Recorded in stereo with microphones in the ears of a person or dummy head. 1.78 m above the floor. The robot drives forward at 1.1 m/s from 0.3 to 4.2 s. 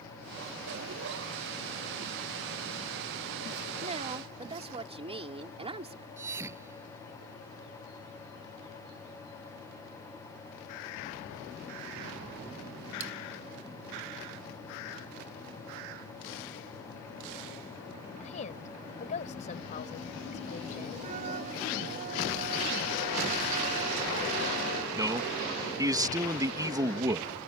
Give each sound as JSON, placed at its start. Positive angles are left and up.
{"t": 3.8, "sound": "a woman speaking", "side_deg": -30}
{"t": 6.2, "sound": "a thud", "side_deg": -15}
{"t": 13.0, "sound": "cutlery clinking", "side_deg": -40}
{"t": 18.2, "sound": "a woman speaking", "side_deg": 35}
{"t": 21.0, "sound": "a flute", "side_deg": -40}
{"t": 24.9, "sound": "a man speaking", "side_deg": -15}